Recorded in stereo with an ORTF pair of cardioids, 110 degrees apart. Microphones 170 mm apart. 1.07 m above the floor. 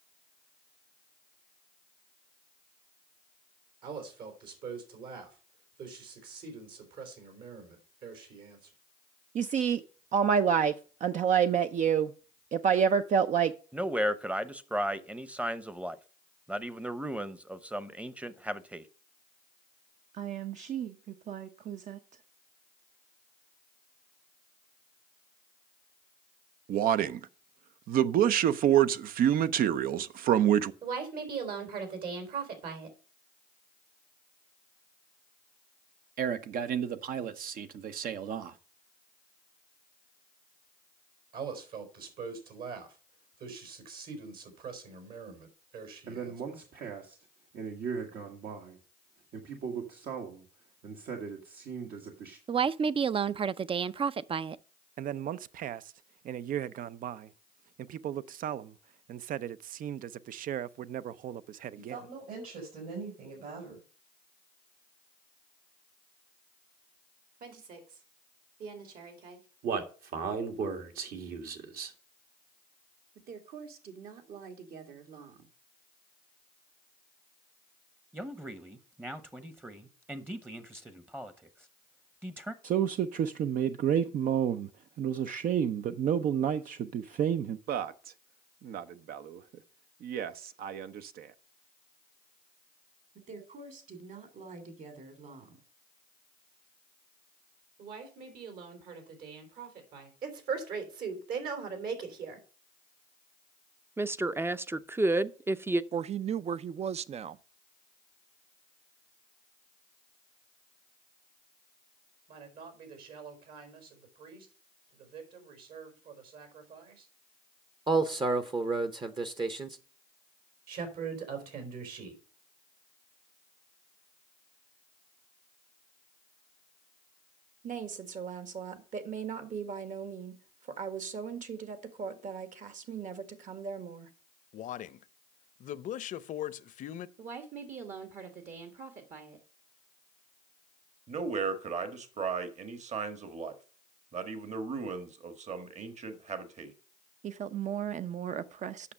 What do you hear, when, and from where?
3.8 s a man speaking: 70° right, 3.5 m
9.3 s a woman speaking: 50° right, 0.6 m
13.7 s a man speaking: 10° right, 0.9 m
20.1 s a woman speaking: 50° right, 0.8 m
26.7 s a man speaking: 65° right, 0.6 m
30.8 s a woman speaking: 65° right, 3.5 m
36.2 s a man speaking: 65° right, 1.1 m
41.3 s a man speaking: 65° right, 3.5 m
46.1 s a man speaking: 70° right, 1.7 m
52.5 s a woman speaking: 35° right, 0.5 m
55.0 s a man speaking: 60° right, 0.6 m
61.8 s a woman speaking: 65° right, 4.5 m
67.4 s a woman speaking: 65° right, 3.5 m
69.6 s a man speaking: 65° right, 2 m
73.2 s a woman speaking: 65° right, 2.5 m
78.1 s a man speaking: 15° right, 0.9 m
82.6 s a man speaking: 55° right, 0.6 m
87.7 s a man speaking: 70° right, 0.9 m
93.2 s a woman speaking: 55° right, 3 m
97.8 s a woman speaking: 70° right, 3.5 m
100.2 s a woman speaking: 70° right, 3 m
104.0 s a woman speaking: 15° right, 0.6 m
105.9 s a woman speaking: 45° right, 0.5 m
112.3 s a man speaking: 70° right, 5 m
117.9 s a man speaking: 30° right, 0.9 m
120.7 s a man speaking: 65° right, 3.5 m
127.6 s a woman speaking: 55° right, 1.7 m
134.5 s a man speaking: 55° left, 0.7 m
137.2 s a woman speaking: 55° right, 1.5 m
141.1 s a man speaking: 45° right, 1.6 m
147.2 s a woman speaking: 50° right, 0.8 m